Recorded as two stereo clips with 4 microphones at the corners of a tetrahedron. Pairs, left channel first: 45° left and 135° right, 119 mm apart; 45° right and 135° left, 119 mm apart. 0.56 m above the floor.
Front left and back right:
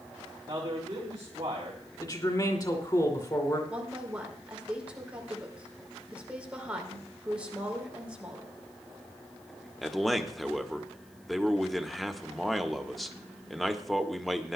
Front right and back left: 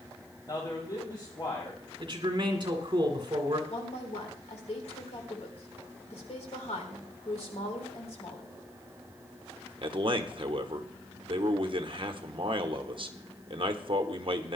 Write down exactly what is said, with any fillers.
Now there lived a squire. It should remain till cool before work. One by one, as they took up the books, the space behind grew smaller and smaller. At length, however, they were within half a mile of us, and I thought we might now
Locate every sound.
0.5 s a man speaking: 90° right, 2.5 m
2.0 s a man speaking: 95° left, 2.5 m
3.7 s a woman speaking: 55° right, 3 m
9.8 s a man speaking: 135° left, 1.0 m